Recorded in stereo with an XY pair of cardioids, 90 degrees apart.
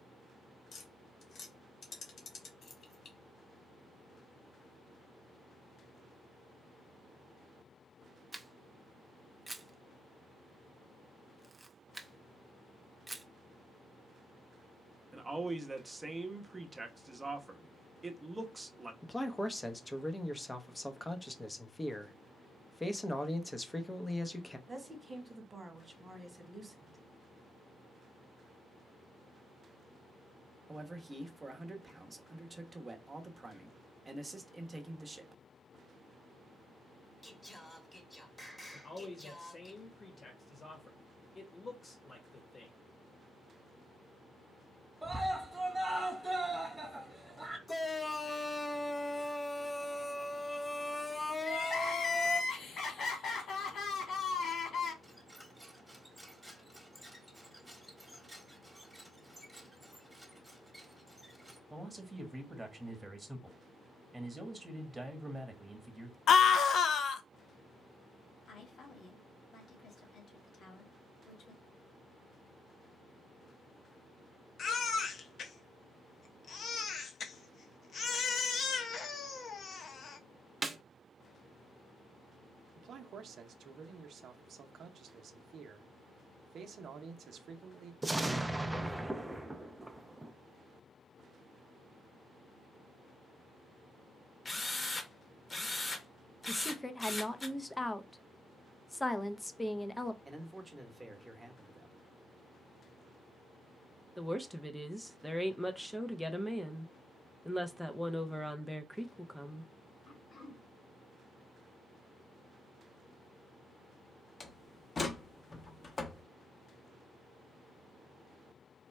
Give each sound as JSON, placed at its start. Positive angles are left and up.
{"t": 0.7, "sound": "tapping", "azimuth_deg": 70, "distance_m": 1.6}
{"t": 2.6, "sound": "keys jangling", "azimuth_deg": 60, "distance_m": 1.6}
{"t": 8.3, "sound": "a camera shutter", "azimuth_deg": -15, "distance_m": 0.6}
{"t": 15.1, "sound": "a man speaking", "azimuth_deg": -20, "distance_m": 0.9}
{"t": 19.0, "sound": "a man speaking", "azimuth_deg": 15, "distance_m": 0.8}
{"t": 24.7, "sound": "a woman speaking", "azimuth_deg": -25, "distance_m": 1.4}
{"t": 30.7, "sound": "a man speaking", "azimuth_deg": -25, "distance_m": 1.0}
{"t": 37.2, "sound": "singing", "azimuth_deg": 15, "distance_m": 1.2}
{"t": 38.7, "sound": "a man speaking", "azimuth_deg": 40, "distance_m": 1.2}
{"t": 45.0, "sound": "a scream", "azimuth_deg": -20, "distance_m": 1.5}
{"t": 47.7, "sound": "a shout", "azimuth_deg": 20, "distance_m": 0.8}
{"t": 51.4, "sound": "crying", "azimuth_deg": 70, "distance_m": 1.8}
{"t": 55.0, "sound": "a squeak", "azimuth_deg": 0, "distance_m": 1.3}
{"t": 61.7, "sound": "a man speaking", "azimuth_deg": -15, "distance_m": 1.4}
{"t": 66.3, "sound": "a scream", "azimuth_deg": 65, "distance_m": 0.6}
{"t": 68.5, "sound": "a woman speaking", "azimuth_deg": 65, "distance_m": 1.7}
{"t": 74.6, "sound": "a baby crying", "azimuth_deg": 60, "distance_m": 0.8}
{"t": 80.6, "sound": "a snare drum", "azimuth_deg": -35, "distance_m": 0.6}
{"t": 82.8, "sound": "a man speaking", "azimuth_deg": -65, "distance_m": 0.7}
{"t": 88.0, "sound": "an explosion", "azimuth_deg": -10, "distance_m": 0.5}
{"t": 94.5, "sound": "a drill", "azimuth_deg": 30, "distance_m": 1.1}
{"t": 96.5, "sound": "a woman speaking", "azimuth_deg": 15, "distance_m": 0.6}
{"t": 100.2, "sound": "a man speaking", "azimuth_deg": -15, "distance_m": 1.2}
{"t": 104.2, "sound": "a woman speaking", "azimuth_deg": 0, "distance_m": 0.5}
{"t": 110.1, "sound": "throat clearing", "azimuth_deg": 50, "distance_m": 1.3}
{"t": 114.4, "sound": "a door slam", "azimuth_deg": 35, "distance_m": 0.9}